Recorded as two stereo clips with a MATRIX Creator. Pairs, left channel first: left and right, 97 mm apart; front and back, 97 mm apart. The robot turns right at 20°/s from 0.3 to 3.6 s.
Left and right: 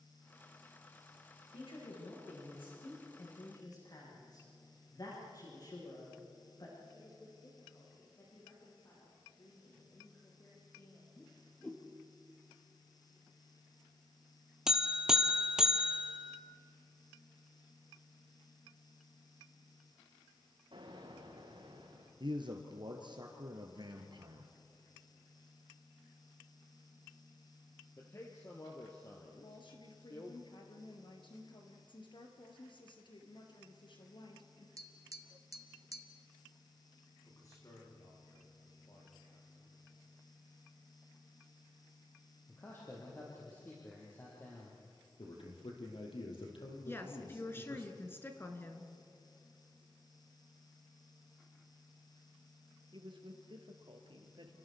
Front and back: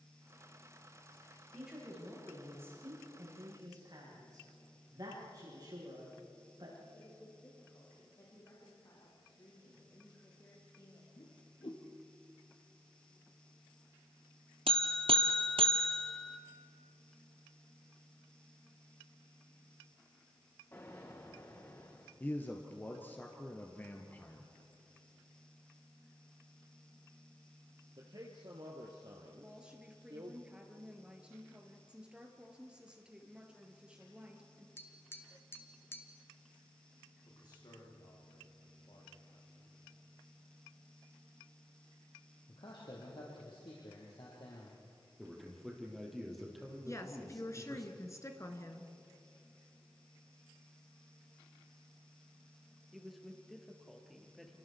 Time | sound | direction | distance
1.5 | a woman speaking | 95° left | 9 m
6.9 | a woman speaking | 45° left | 5 m
11.2 | a whoosh | 20° left | 2.5 m
14.7 | a buzzer | 175° right | 1.2 m
20.7 | an explosion | 60° right | 7 m
22.2 | a man speaking | 65° right | 2.0 m
28.0 | a man speaking | 145° left | 2 m
29.4 | a woman speaking | 100° left | 2.5 m
34.8 | tapping | 55° right | 1.0 m
37.2 | a man speaking | 40° left | 8.5 m
42.5 | a man speaking | 25° left | 4 m
45.2 | a man speaking | 90° left | 4.5 m
46.9 | a woman speaking | 35° left | 1.9 m
52.9 | a woman speaking | 90° right | 3 m